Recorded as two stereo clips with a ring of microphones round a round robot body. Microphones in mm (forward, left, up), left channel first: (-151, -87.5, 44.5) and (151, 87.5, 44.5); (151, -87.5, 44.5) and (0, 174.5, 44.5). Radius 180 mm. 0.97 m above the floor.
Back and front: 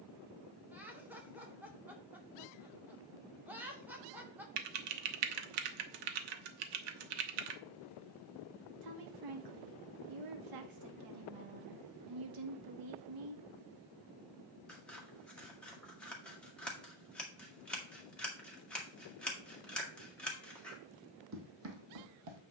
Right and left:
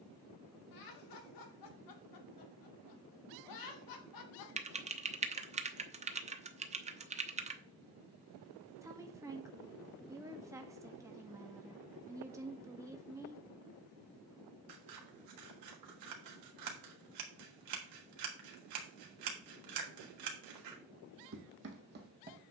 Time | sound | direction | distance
0.7 | laughter | 55° right | 2.5 m
4.6 | typing on a keyboard | 50° left | 1.1 m
8.8 | a woman speaking | 40° left | 1.5 m
14.7 | scissors | 125° left | 2 m
21.3 | running footsteps | 80° left | 1.8 m